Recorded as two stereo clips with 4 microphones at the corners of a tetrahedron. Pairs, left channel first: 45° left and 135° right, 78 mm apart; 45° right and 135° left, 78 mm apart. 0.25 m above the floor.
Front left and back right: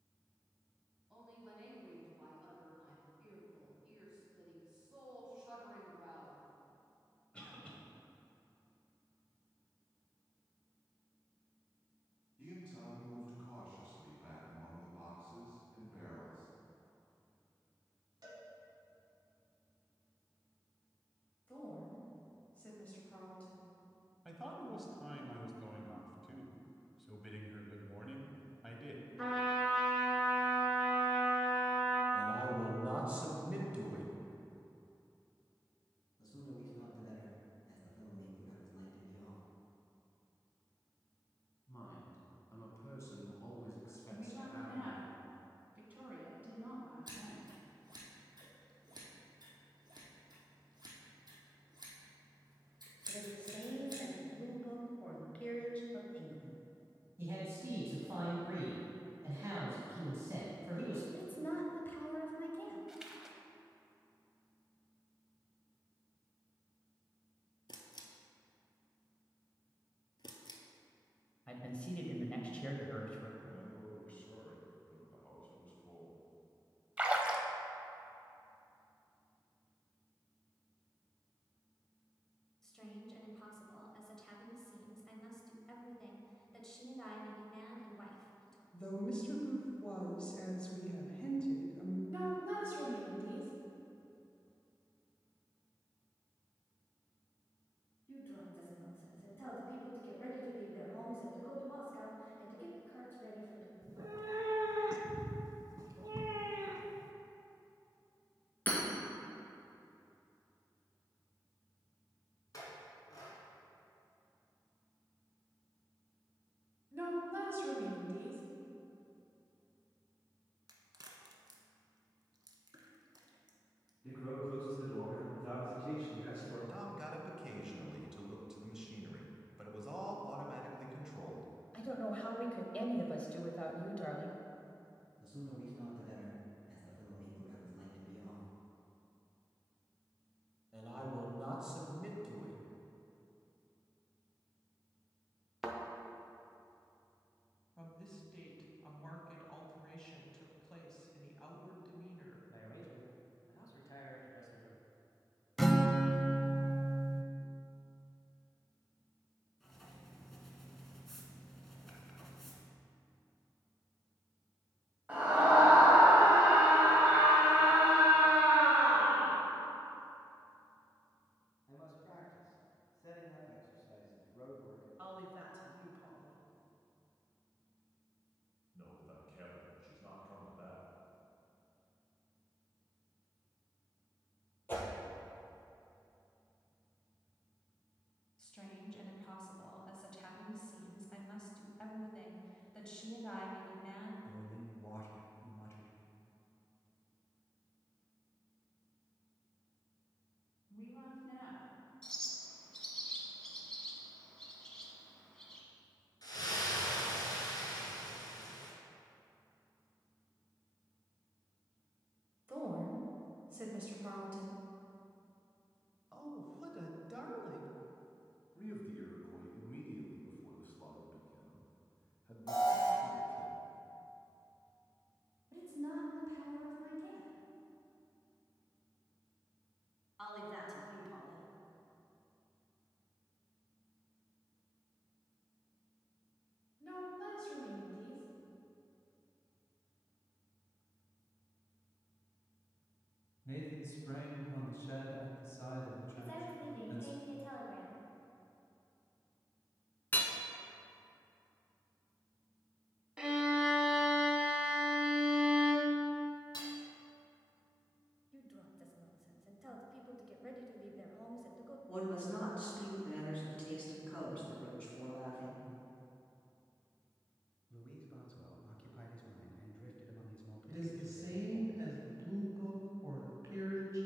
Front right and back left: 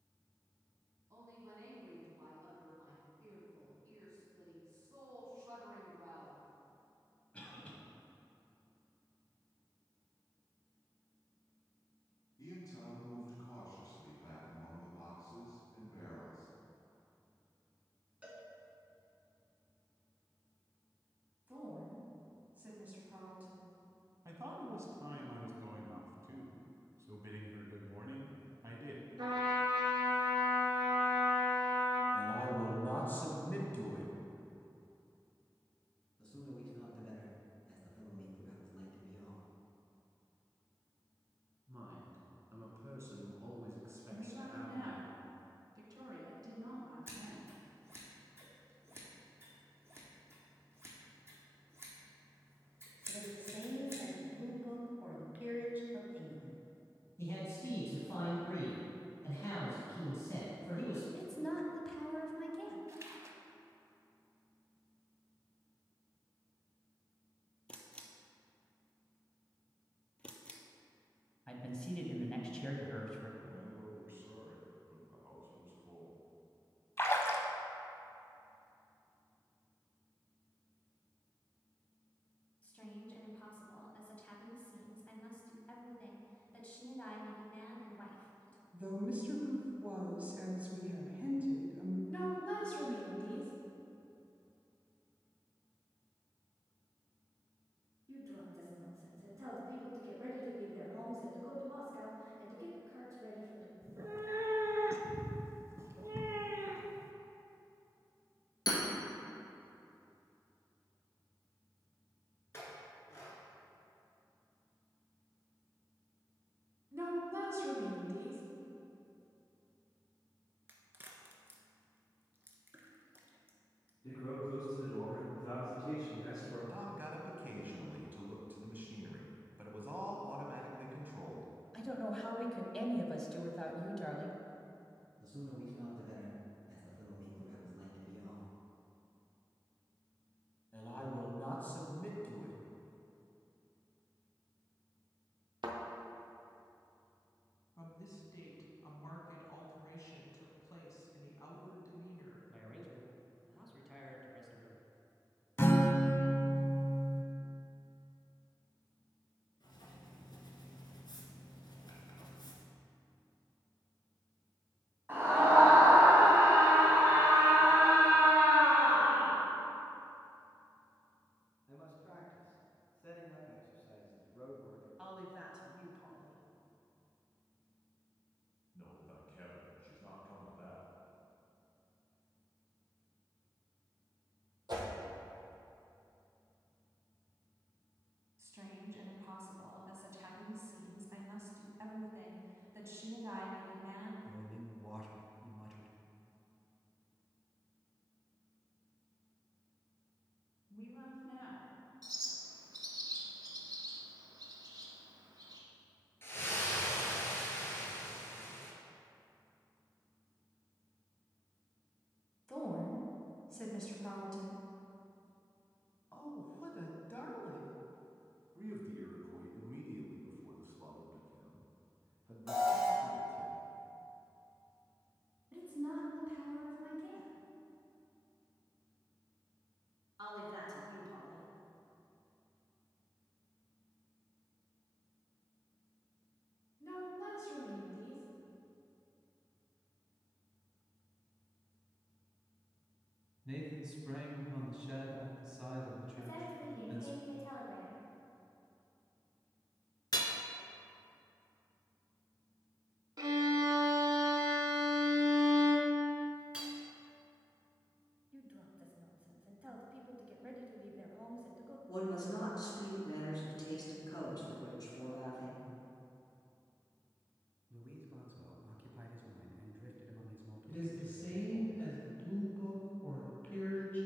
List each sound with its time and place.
1.1 s a woman speaking: 150° left, 1.6 m
7.3 s a cough: straight ahead, 1.4 m
12.4 s a man speaking: 40° right, 2 m
18.2 s a cowbell: 155° right, 1.5 m
21.5 s a woman speaking: 95° left, 1.5 m
24.2 s a man speaking: 135° left, 1.2 m
29.2 s a trumpet: 135° left, 1.5 m
32.1 s a man speaking: 80° right, 1.3 m
36.2 s a man speaking: 30° left, 2.5 m
41.7 s a woman speaking: 90° left, 1.8 m
44.1 s a woman speaking: 160° left, 2 m
47.1 s scissors: 165° right, 2.0 m
53.1 s a woman speaking: 95° left, 1.3 m
57.2 s a man speaking: 85° right, 1.9 m
61.1 s a woman speaking: 30° left, 1.1 m
62.9 s a splash: 140° left, 0.7 m
67.7 s a camera shutter: 30° left, 0.8 m
71.5 s a man speaking: 10° left, 1.0 m
73.4 s a man speaking: 100° left, 1.3 m
77.0 s a splash: 70° right, 0.7 m
82.6 s a woman speaking: 25° right, 1.2 m
88.7 s a woman speaking: 100° left, 1.1 m
92.1 s a woman speaking: 110° right, 1.3 m
98.1 s a woman speaking: 100° left, 2.5 m
103.8 s a cat meowing: 175° right, 0.7 m
108.7 s hammering: 20° right, 2 m
112.5 s a clink: 10° left, 2 m
116.9 s a woman speaking: 175° left, 1.5 m
120.7 s a crack: 165° right, 1.0 m
124.0 s a man speaking: 25° right, 2.5 m
126.7 s a man speaking: 150° left, 1.1 m
131.7 s a woman speaking: 25° left, 0.9 m
135.2 s a man speaking: 140° left, 2 m
140.7 s a man speaking: 65° right, 1.4 m
145.6 s a thud: 140° left, 1.7 m
147.8 s a woman speaking: 35° right, 1.5 m
152.5 s a man speaking: 45° left, 1.4 m
155.6 s a guitar: 40° right, 0.6 m
159.6 s writing: 45° right, 1.2 m
165.1 s a scream: 165° left, 1.4 m
171.7 s a man speaking: 15° left, 1.9 m
175.0 s a woman speaking: 165° right, 1.1 m
178.7 s a man speaking: 70° right, 1.3 m
184.7 s a whoosh: 110° left, 1.7 m
188.4 s a woman speaking: 115° left, 1.4 m
194.2 s a man speaking: 50° left, 1.4 m
200.7 s a woman speaking: 5° right, 2.0 m
202.0 s a bird: 125° left, 1.0 m
206.2 s a splash: 15° left, 1.4 m
212.5 s a woman speaking: 115° right, 1.0 m
216.1 s a woman speaking: 55° right, 1.0 m
218.6 s a man speaking: 95° left, 1.3 m
222.5 s an alarm: 50° left, 1.6 m
225.5 s a woman speaking: 165° right, 1.9 m
230.2 s a woman speaking: 140° left, 1.8 m
236.8 s a woman speaking: 30° right, 1.9 m
243.4 s a man speaking: 60° left, 1.7 m
246.2 s a woman speaking: 15° right, 1.7 m
250.1 s hammering: 20° right, 0.7 m
253.2 s a violin: 150° left, 0.8 m
256.5 s hammering: 60° left, 1.1 m
258.3 s a woman speaking: 145° left, 1.0 m
261.9 s a woman speaking: 30° right, 2.5 m
267.7 s a man speaking: 100° left, 1.1 m
270.7 s a woman speaking: 105° right, 1.9 m